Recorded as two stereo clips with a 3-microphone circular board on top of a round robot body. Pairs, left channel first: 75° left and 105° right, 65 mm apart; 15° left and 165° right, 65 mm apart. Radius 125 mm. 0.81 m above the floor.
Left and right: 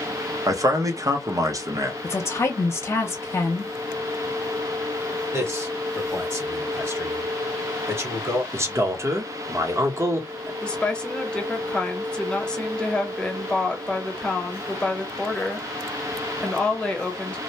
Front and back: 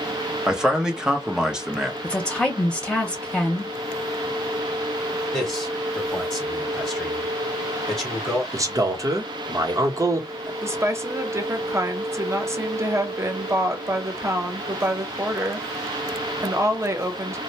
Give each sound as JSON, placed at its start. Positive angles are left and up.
{"t": 0.5, "sound": "a man speaking", "azimuth_deg": -85, "distance_m": 0.9}
{"t": 2.0, "sound": "a woman speaking", "azimuth_deg": 85, "distance_m": 1.0}
{"t": 5.3, "sound": "a man speaking", "azimuth_deg": -65, "distance_m": 1.4}
{"t": 8.5, "sound": "a man speaking", "azimuth_deg": -140, "distance_m": 0.9}
{"t": 10.6, "sound": "a woman speaking", "azimuth_deg": 150, "distance_m": 0.8}